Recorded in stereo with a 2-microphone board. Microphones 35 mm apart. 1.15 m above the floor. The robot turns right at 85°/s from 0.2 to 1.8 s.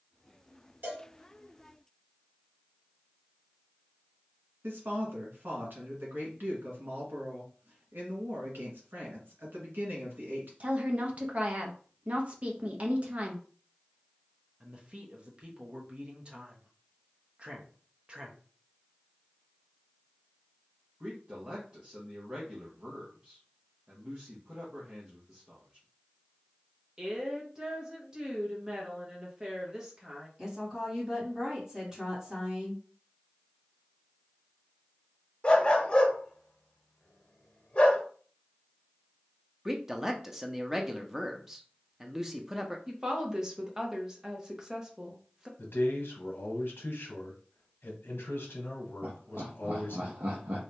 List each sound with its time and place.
0.8 s a cowbell: 55° right (ahead or behind), 2.5 m; by 1.0 s 65° right (ahead or behind), 2.5 m
4.6 s a woman speaking: 70° right (ahead or behind), 1.7 m
10.6 s a woman speaking: 40° right (ahead or behind), 0.8 m
14.6 s a man speaking: 30° right (ahead or behind), 1.0 m
21.0 s a man speaking: 30° right (ahead or behind), 1.1 m
27.0 s a woman speaking: 20° right (ahead or behind), 1.3 m
30.4 s a woman speaking: 15° right (ahead or behind), 2.5 m
35.4 s a dog barking: 30° left (ahead or behind), 0.9 m
39.6 s a man speaking: 10° right (ahead or behind), 0.6 m
42.9 s a woman speaking: 20° right (ahead or behind), 0.9 m
45.6 s a man speaking: 75° left (ahead or behind), 0.8 m
49.0 s laughter: 55° right (ahead or behind), 0.8 m